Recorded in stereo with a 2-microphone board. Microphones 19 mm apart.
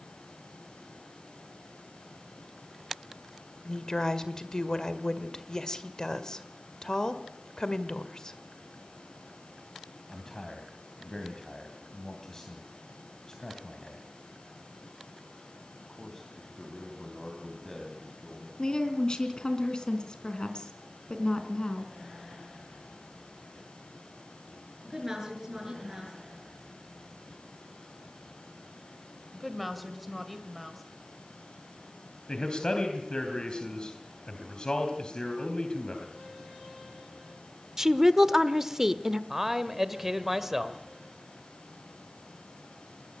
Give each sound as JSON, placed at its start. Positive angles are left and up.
{"t": 3.6, "sound": "a woman speaking", "side_deg": 35, "distance_m": 1.7}
{"t": 10.1, "sound": "a man speaking", "side_deg": 25, "distance_m": 2.5}
{"t": 15.7, "sound": "a man speaking", "side_deg": 15, "distance_m": 3.5}
{"t": 18.6, "sound": "a woman speaking", "side_deg": 50, "distance_m": 3.0}
{"t": 24.8, "sound": "a woman speaking", "side_deg": -30, "distance_m": 7.0}
{"t": 29.3, "sound": "a woman speaking", "side_deg": 0, "distance_m": 2.0}
{"t": 32.3, "sound": "a man speaking", "side_deg": 45, "distance_m": 3.0}
{"t": 37.8, "sound": "a woman speaking", "side_deg": -20, "distance_m": 1.0}
{"t": 39.3, "sound": "a man speaking", "side_deg": -20, "distance_m": 1.4}